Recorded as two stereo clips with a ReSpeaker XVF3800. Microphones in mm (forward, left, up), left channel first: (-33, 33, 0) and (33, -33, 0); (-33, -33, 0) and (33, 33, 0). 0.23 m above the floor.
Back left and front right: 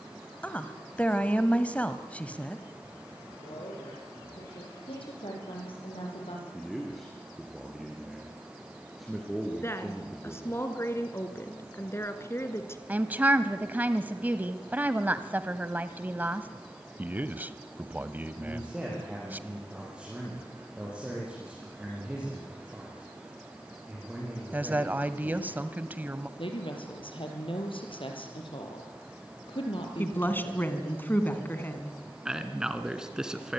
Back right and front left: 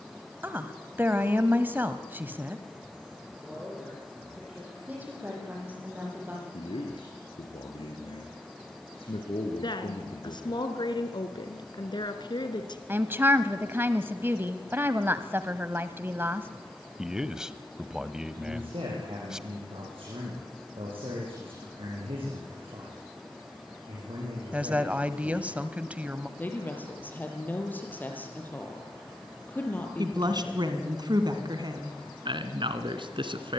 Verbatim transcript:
Ah, there I am myself, she said. Then, a small grating opened, and there appeared a t- I am charmed with the kindness of Beauty, but I will not suffer her life to be lost. He is, replied the ape-man. Has that idea sunk into your mind? Lady Vessels had no success at all. Could not. He blushed red and threw back her head. And now there's this affair.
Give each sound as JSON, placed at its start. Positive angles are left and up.
{"t": 0.4, "sound": "a woman speaking", "azimuth_deg": 80, "distance_m": 1.2}
{"t": 3.4, "sound": "a man speaking", "azimuth_deg": 130, "distance_m": 8.0}
{"t": 4.9, "sound": "a woman speaking", "azimuth_deg": 115, "distance_m": 10.0}
{"t": 6.5, "sound": "a man speaking", "azimuth_deg": -135, "distance_m": 3.5}
{"t": 9.6, "sound": "a woman speaking", "azimuth_deg": -165, "distance_m": 2.5}
{"t": 12.9, "sound": "a woman speaking", "azimuth_deg": 5, "distance_m": 1.0}
{"t": 17.0, "sound": "a man speaking", "azimuth_deg": -25, "distance_m": 1.1}
{"t": 18.4, "sound": "a man speaking", "azimuth_deg": 35, "distance_m": 8.0}
{"t": 24.5, "sound": "a woman speaking", "azimuth_deg": -5, "distance_m": 1.2}
{"t": 26.4, "sound": "a woman speaking", "azimuth_deg": 155, "distance_m": 5.0}
{"t": 30.0, "sound": "a woman speaking", "azimuth_deg": 70, "distance_m": 2.5}
{"t": 32.2, "sound": "a man speaking", "azimuth_deg": 35, "distance_m": 2.5}